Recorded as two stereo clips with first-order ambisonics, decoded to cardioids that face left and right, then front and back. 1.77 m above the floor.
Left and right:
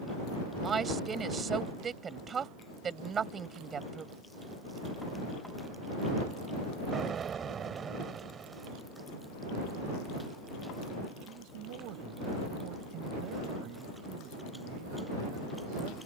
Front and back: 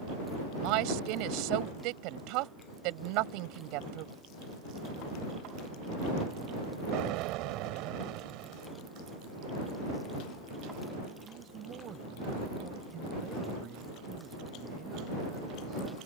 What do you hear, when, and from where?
0.6 s a woman speaking: 160° right
6.9 s an explosion: 155° right
11.3 s a man speaking: 120° right